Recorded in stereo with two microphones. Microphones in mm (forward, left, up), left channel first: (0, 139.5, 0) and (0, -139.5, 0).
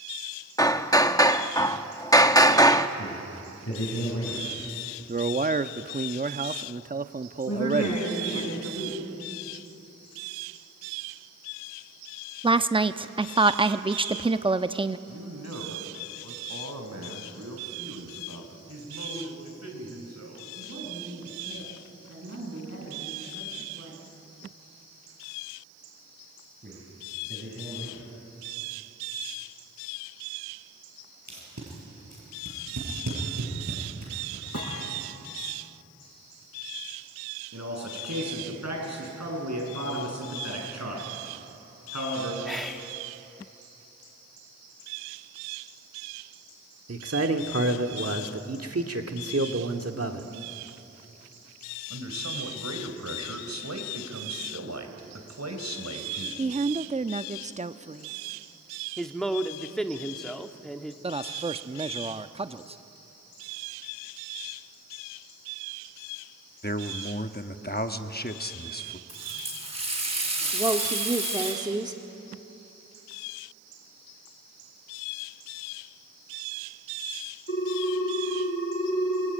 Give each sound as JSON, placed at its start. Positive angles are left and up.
{"t": 0.6, "sound": "hammering", "side_deg": 15, "distance_m": 0.7}
{"t": 3.0, "sound": "a man speaking", "side_deg": 55, "distance_m": 5.0}
{"t": 5.1, "sound": "a man speaking", "side_deg": -30, "distance_m": 0.6}
{"t": 7.5, "sound": "a woman speaking", "side_deg": 70, "distance_m": 6.5}
{"t": 12.4, "sound": "a woman speaking", "side_deg": -20, "distance_m": 0.6}
{"t": 15.1, "sound": "a man speaking", "side_deg": -75, "distance_m": 3.5}
{"t": 18.7, "sound": "a man speaking", "side_deg": -70, "distance_m": 4.0}
{"t": 20.6, "sound": "a woman speaking", "side_deg": -55, "distance_m": 6.5}
{"t": 26.6, "sound": "a man speaking", "side_deg": -35, "distance_m": 4.5}
{"t": 31.3, "sound": "tape being pulled", "side_deg": -80, "distance_m": 6.5}
{"t": 34.5, "sound": "a thud", "side_deg": 55, "distance_m": 7.0}
{"t": 37.5, "sound": "a man speaking", "side_deg": -70, "distance_m": 6.0}
{"t": 42.4, "sound": "whispering", "side_deg": 0, "distance_m": 1.3}
{"t": 46.9, "sound": "a man speaking", "side_deg": -60, "distance_m": 1.6}
{"t": 51.9, "sound": "a man speaking", "side_deg": -75, "distance_m": 3.0}
{"t": 56.4, "sound": "a woman speaking", "side_deg": -25, "distance_m": 0.6}
{"t": 59.0, "sound": "a man speaking", "side_deg": 0, "distance_m": 1.1}
{"t": 61.0, "sound": "a man speaking", "side_deg": -20, "distance_m": 0.5}
{"t": 66.6, "sound": "a man speaking", "side_deg": 35, "distance_m": 1.0}
{"t": 69.1, "sound": "a running tap", "side_deg": -65, "distance_m": 7.0}
{"t": 70.5, "sound": "a woman speaking", "side_deg": -15, "distance_m": 1.1}
{"t": 77.5, "sound": "a ringtone", "side_deg": 45, "distance_m": 6.5}